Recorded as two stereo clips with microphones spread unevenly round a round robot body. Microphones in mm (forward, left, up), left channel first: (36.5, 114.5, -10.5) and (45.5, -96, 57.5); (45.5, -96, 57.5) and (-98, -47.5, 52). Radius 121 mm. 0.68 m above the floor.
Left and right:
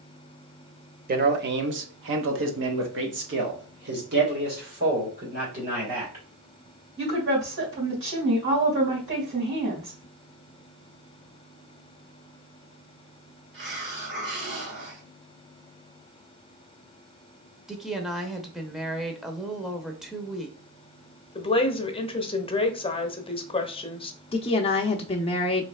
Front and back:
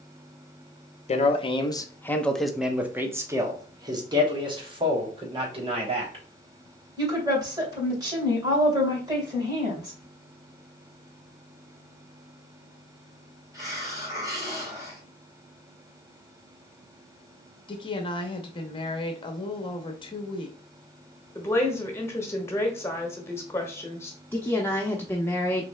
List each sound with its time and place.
1.1 s a man speaking: 35° right, 1.0 m; by 6.2 s 150° right, 3 m
7.0 s a woman speaking: 130° right, 3 m
13.5 s a hiss: 130° right, 2.5 m
17.7 s a woman speaking: 25° left, 0.9 m
21.4 s a woman speaking: 55° left, 1.0 m
24.3 s a woman speaking: 60° left, 0.7 m